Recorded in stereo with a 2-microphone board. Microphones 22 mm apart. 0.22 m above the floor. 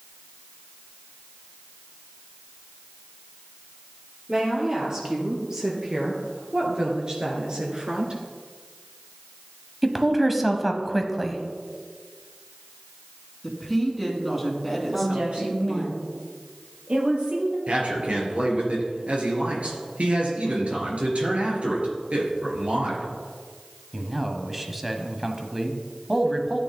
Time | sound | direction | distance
4.3 | a woman speaking | 20° right (ahead or behind) | 4.5 m
9.8 | a woman speaking | 5° right (ahead or behind) | 1.1 m
13.4 | a woman speaking | centre (ahead or behind) | 2.5 m
14.9 | a woman speaking | 55° right (ahead or behind) | 4 m
17.7 | a man speaking | 70° right (ahead or behind) | 3.5 m
23.9 | a man speaking | 10° right (ahead or behind) | 1.1 m